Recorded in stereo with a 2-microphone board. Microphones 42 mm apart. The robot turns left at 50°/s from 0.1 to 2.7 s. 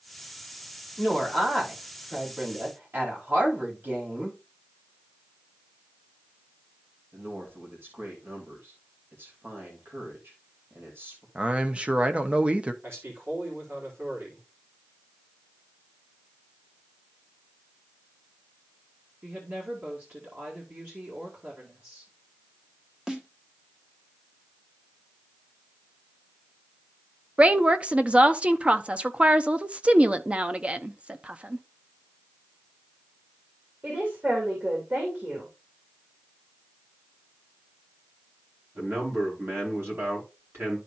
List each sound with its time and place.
1.0 s a woman speaking: 15° left, 4.5 m; by 4.4 s 70° right, 4.5 m
7.1 s a man speaking: 60° right (ahead or behind), 3 m
11.3 s a man speaking: 30° right (ahead or behind), 0.8 m
12.8 s a man speaking: 80° right, 3.5 m
19.2 s a woman speaking: 55° right (ahead or behind), 2 m
23.1 s a snare drum: 15° right (ahead or behind), 1.3 m
27.4 s a woman speaking: 30° right (ahead or behind), 0.7 m
33.8 s a woman speaking: 50° right (ahead or behind), 3 m
38.8 s a man speaking: 75° right (ahead or behind), 5 m